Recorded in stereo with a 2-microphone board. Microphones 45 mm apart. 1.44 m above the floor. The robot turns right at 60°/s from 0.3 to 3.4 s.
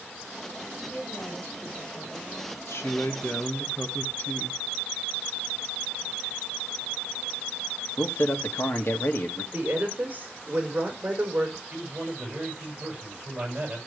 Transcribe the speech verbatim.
She laid down the cup of tea. We'll fit up the car and get ready if we... The edifice, when brought by the work... She was one of the very few persons whom I met at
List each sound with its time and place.
0.9 s a woman speaking: 20° left, 6.5 m; by 2.6 s 120° left, 6.5 m
2.7 s a woman speaking: 105° left, 2.5 m; by 4.6 s 145° left, 2.5 m
8.0 s a man speaking: 65° left (ahead or behind), 2 m
9.5 s a woman speaking: 35° right (ahead or behind), 4.5 m
11.7 s a man speaking: 25° right (ahead or behind), 7 m